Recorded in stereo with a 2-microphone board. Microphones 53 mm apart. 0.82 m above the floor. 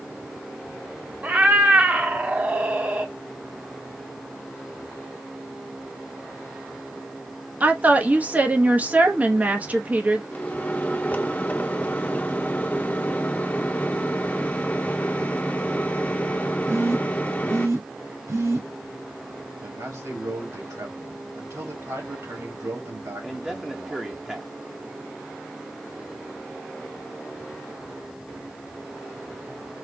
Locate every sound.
1.2 s a cat meowing: 30° right (ahead or behind), 0.9 m
7.6 s a woman speaking: 30° right (ahead or behind), 0.8 m
10.3 s a microwave: 30° left (ahead or behind), 0.9 m
16.7 s a phone buzzing: 75° right (ahead or behind), 2.5 m
19.6 s a man speaking: 70° right (ahead or behind), 3 m
23.2 s a man speaking: 15° right (ahead or behind), 0.9 m